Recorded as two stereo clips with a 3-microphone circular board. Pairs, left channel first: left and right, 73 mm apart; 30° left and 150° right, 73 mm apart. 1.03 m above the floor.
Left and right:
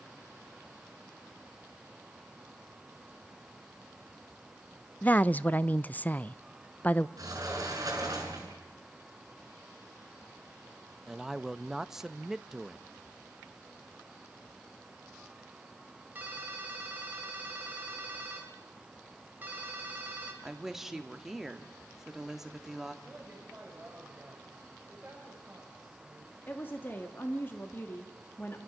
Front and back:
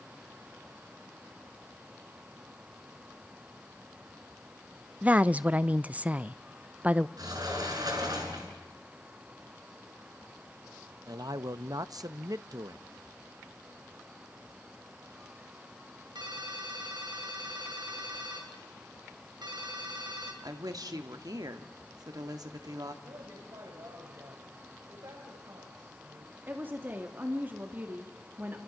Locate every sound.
5.0 s a woman speaking: 150° left, 0.6 m
7.2 s a sliding door: 125° right, 5.5 m
11.1 s a man speaking: 175° right, 0.8 m
16.1 s a ringtone: 155° right, 3.5 m
20.4 s a woman speaking: 175° right, 1.9 m
23.0 s a woman speaking: 170° right, 6.5 m
26.5 s a woman speaking: 150° left, 2 m